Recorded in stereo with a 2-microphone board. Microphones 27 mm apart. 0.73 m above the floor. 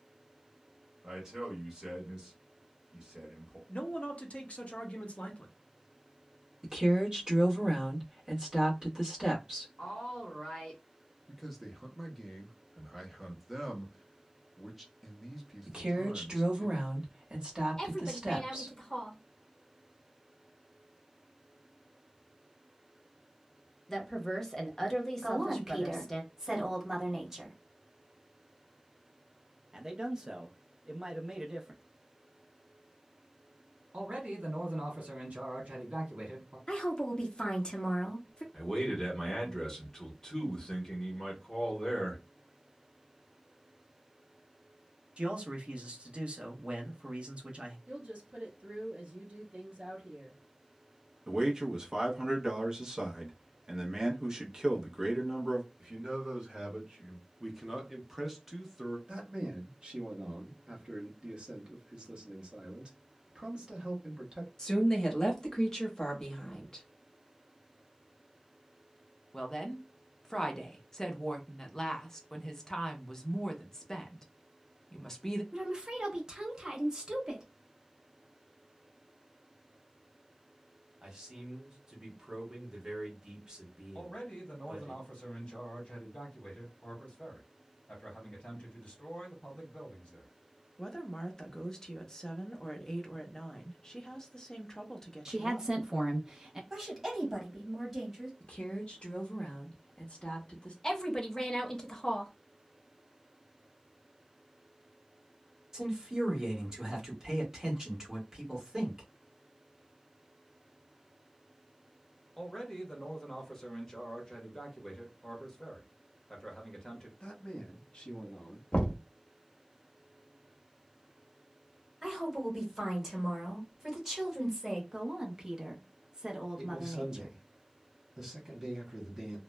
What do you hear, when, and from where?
1.0 s a man speaking: 20° right (ahead or behind), 1.3 m
3.7 s a man speaking: 50° left (ahead or behind), 0.6 m
6.6 s a woman speaking: 25° right (ahead or behind), 1.0 m
9.8 s a woman speaking: 30° left (ahead or behind), 0.9 m
11.3 s a man speaking: centre (ahead or behind), 0.7 m
15.7 s a woman speaking: 35° right (ahead or behind), 1.0 m
17.8 s a woman speaking: 25° left (ahead or behind), 0.8 m
23.9 s a woman speaking: 15° left (ahead or behind), 0.7 m
25.2 s a woman speaking: 10° right (ahead or behind), 1.2 m
29.7 s a man speaking: 20° right (ahead or behind), 0.5 m
33.9 s a man speaking: 60° right (ahead or behind), 1.5 m
36.7 s a woman speaking: 30° left (ahead or behind), 0.6 m
38.5 s a man speaking: 20° left (ahead or behind), 1.1 m
45.2 s a man speaking: 45° right (ahead or behind), 0.7 m
47.9 s a woman speaking: 55° right (ahead or behind), 0.8 m
51.3 s a man speaking: 20° right (ahead or behind), 0.6 m
55.8 s a man speaking: 25° right (ahead or behind), 1.0 m
57.4 s a man speaking: 10° right (ahead or behind), 0.6 m
59.1 s a man speaking: 35° right (ahead or behind), 0.8 m
64.6 s a woman speaking: 20° left (ahead or behind), 0.8 m
69.3 s a woman speaking: 20° left (ahead or behind), 0.6 m
75.5 s a woman speaking: 30° right (ahead or behind), 0.8 m
81.0 s a man speaking: 20° right (ahead or behind), 1.2 m
84.0 s a man speaking: 45° left (ahead or behind), 1.2 m
90.8 s a woman speaking: 20° left (ahead or behind), 0.6 m
95.2 s a woman speaking: 20° right (ahead or behind), 0.5 m
96.7 s a woman speaking: 10° right (ahead or behind), 1.4 m
98.4 s a woman speaking: 40° left (ahead or behind), 0.6 m
100.8 s a woman speaking: 20° left (ahead or behind), 0.7 m
105.7 s a man speaking: 20° right (ahead or behind), 1.2 m
112.4 s a man speaking: 20° left (ahead or behind), 0.9 m
117.2 s a man speaking: 40° left (ahead or behind), 0.8 m
118.7 s knocking: 40° left (ahead or behind), 0.7 m
122.0 s a woman speaking: 5° right (ahead or behind), 1.3 m
124.9 s a woman speaking: 25° right (ahead or behind), 0.6 m
126.6 s a man speaking: 5° right (ahead or behind), 1.3 m